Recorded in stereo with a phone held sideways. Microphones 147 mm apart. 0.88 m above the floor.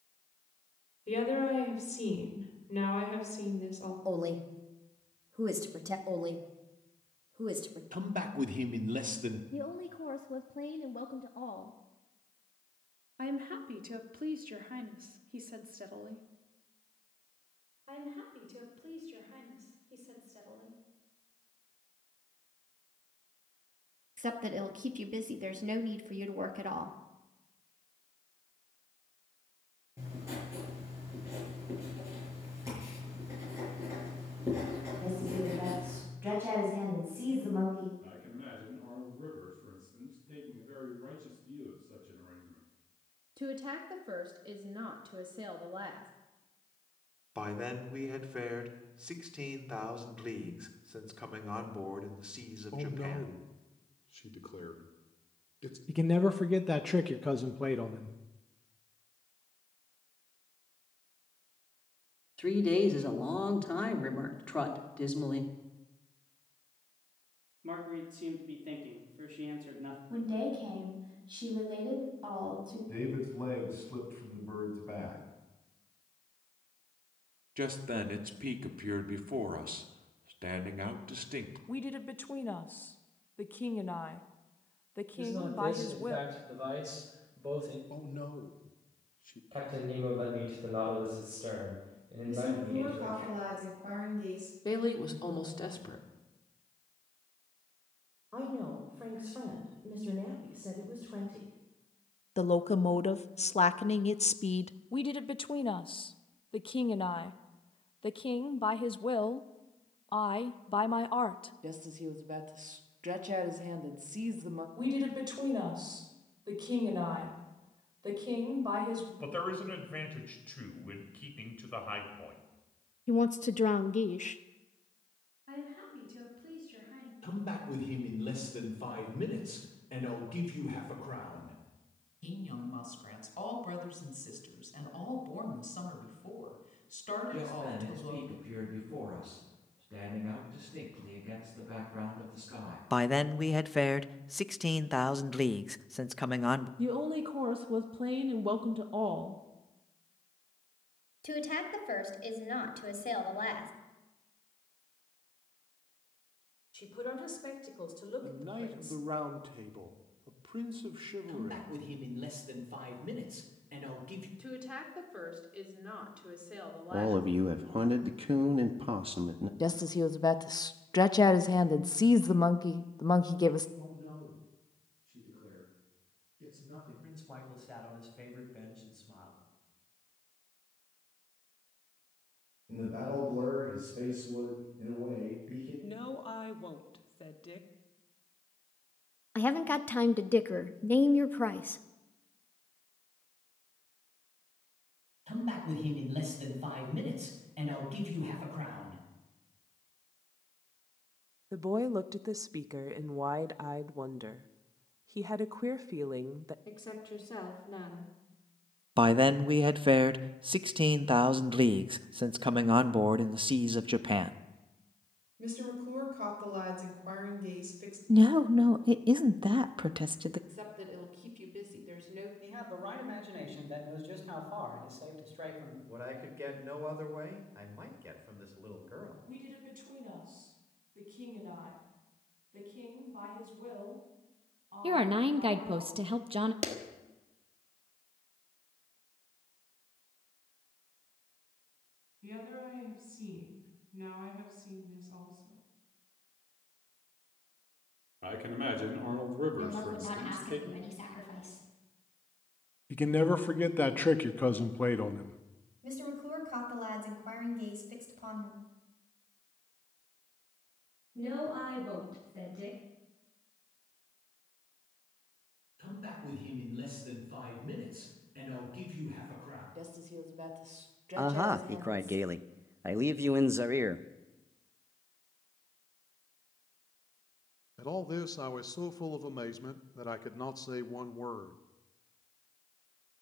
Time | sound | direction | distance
1.1 | a woman speaking | 50° left (ahead or behind) | 4 m
4.0 | a woman speaking | 20° right (ahead or behind) | 1.5 m
6.1 | a woman speaking | 35° right (ahead or behind) | 1.5 m
7.9 | a man speaking | 65° right (ahead or behind) | 1.5 m
9.5 | a woman speaking | 70° left (ahead or behind) | 1.0 m
13.2 | a woman speaking | 75° right (ahead or behind) | 1.6 m
17.9 | a woman speaking | 50° right (ahead or behind) | 4.5 m
24.2 | a woman speaking | 60° right (ahead or behind) | 1.3 m
30.0 | writing | 20° right (ahead or behind) | 8.5 m
35.0 | a woman speaking | 15° right (ahead or behind) | 6 m
38.0 | a man speaking | 60° right (ahead or behind) | 9.5 m
43.4 | a woman speaking | 30° right (ahead or behind) | 1.4 m
47.4 | a man speaking | 5° right (ahead or behind) | 2 m
52.7 | a man speaking | 45° left (ahead or behind) | 2 m
55.9 | a man speaking | centre (ahead or behind) | 0.8 m
62.4 | a woman speaking | 10° left (ahead or behind) | 2.5 m
67.6 | a man speaking | 60° right (ahead or behind) | 2.5 m
70.1 | a woman speaking | 30° right (ahead or behind) | 6.5 m
72.9 | a man speaking | 15° left (ahead or behind) | 7 m
77.6 | a man speaking | 75° right (ahead or behind) | 1.6 m
81.7 | a woman speaking | 10° left (ahead or behind) | 0.9 m
85.2 | a man speaking | 20° right (ahead or behind) | 3 m
87.9 | a man speaking | 65° left (ahead or behind) | 1.7 m
89.5 | a man speaking | 40° right (ahead or behind) | 4 m
92.2 | a woman speaking | 60° right (ahead or behind) | 5.5 m
94.7 | a woman speaking | 30° left (ahead or behind) | 2.5 m
98.3 | a woman speaking | 10° right (ahead or behind) | 3 m
102.4 | a woman speaking | 50° left (ahead or behind) | 0.7 m
104.9 | a woman speaking | 35° left (ahead or behind) | 0.7 m
111.6 | a woman speaking | 60° right (ahead or behind) | 1.6 m
114.8 | a woman speaking | 30° right (ahead or behind) | 4 m
119.2 | a man speaking | 10° left (ahead or behind) | 3.5 m
123.1 | a woman speaking | 55° left (ahead or behind) | 0.6 m
125.5 | a woman speaking | 85° right | 7.5 m
127.2 | a man speaking | 45° left (ahead or behind) | 3 m
132.2 | a woman speaking | 60° left (ahead or behind) | 4.5 m
137.3 | a man speaking | 25° right (ahead or behind) | 8.5 m
142.9 | a man speaking | centre (ahead or behind) | 0.5 m
146.8 | a woman speaking | 40° right (ahead or behind) | 1.0 m
151.2 | a woman speaking | 75° left (ahead or behind) | 2.5 m
156.7 | a man speaking | 35° left (ahead or behind) | 3 m
158.2 | a man speaking | 35° right (ahead or behind) | 1.6 m
161.3 | a man speaking | 75° right (ahead or behind) | 3.5 m
164.4 | a woman speaking | 10° right (ahead or behind) | 3 m
166.9 | a man speaking | 40° right (ahead or behind) | 0.8 m
169.6 | a woman speaking | 25° left (ahead or behind) | 0.7 m
173.8 | a man speaking | 80° right | 9 m
177.0 | a man speaking | 5° left (ahead or behind) | 6.5 m
182.7 | a man speaking | 75° right (ahead or behind) | 5 m
185.8 | a woman speaking | 40° left (ahead or behind) | 1.4 m
189.3 | a woman speaking | 15° left (ahead or behind) | 0.8 m
195.3 | a man speaking | 50° right (ahead or behind) | 6 m
201.5 | a woman speaking | 25° right (ahead or behind) | 0.5 m
206.7 | a woman speaking | 25° left (ahead or behind) | 2 m
209.0 | a man speaking | 35° right (ahead or behind) | 0.6 m
215.4 | a woman speaking | 75° right (ahead or behind) | 4 m
218.1 | a woman speaking | 35° right (ahead or behind) | 0.7 m
220.5 | a woman speaking | 55° right (ahead or behind) | 3 m
222.4 | a man speaking | 45° right (ahead or behind) | 4.5 m
225.9 | a man speaking | 20° right (ahead or behind) | 3.5 m
229.2 | a woman speaking | 70° right (ahead or behind) | 7 m
234.8 | a woman speaking | 40° right (ahead or behind) | 0.7 m
236.6 | a clap | 50° right (ahead or behind) | 1.7 m
242.2 | a woman speaking | 75° right (ahead or behind) | 7 m
248.2 | a man speaking | 75° right (ahead or behind) | 2.5 m
249.6 | a woman speaking | 45° left (ahead or behind) | 6.5 m
252.9 | a man speaking | 10° left (ahead or behind) | 1.0 m
255.8 | a woman speaking | 65° right (ahead or behind) | 6 m
261.1 | a woman speaking | 30° right (ahead or behind) | 8.5 m
265.8 | a man speaking | 85° right | 9 m
269.8 | a woman speaking | 55° right (ahead or behind) | 3 m
271.2 | a man speaking | 20° right (ahead or behind) | 0.5 m
277.8 | a man speaking | 25° left (ahead or behind) | 0.7 m